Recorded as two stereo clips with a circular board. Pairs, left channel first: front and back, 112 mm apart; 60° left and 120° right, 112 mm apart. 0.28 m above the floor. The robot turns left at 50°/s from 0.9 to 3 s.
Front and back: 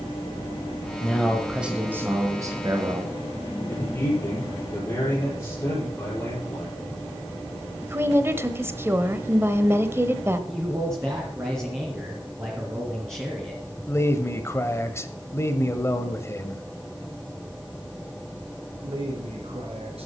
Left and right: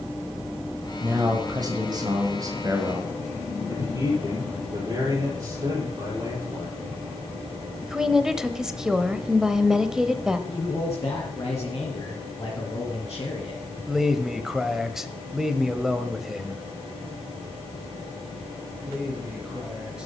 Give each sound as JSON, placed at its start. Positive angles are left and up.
{"t": 1.0, "sound": "a man speaking", "azimuth_deg": -70, "distance_m": 1.5}
{"t": 3.7, "sound": "a man speaking", "azimuth_deg": -65, "distance_m": 7.0}
{"t": 7.8, "sound": "a woman speaking", "azimuth_deg": 165, "distance_m": 0.9}
{"t": 10.5, "sound": "a man speaking", "azimuth_deg": 115, "distance_m": 2.5}
{"t": 13.9, "sound": "a man speaking", "azimuth_deg": -35, "distance_m": 1.0}
{"t": 18.8, "sound": "a man speaking", "azimuth_deg": 160, "distance_m": 4.5}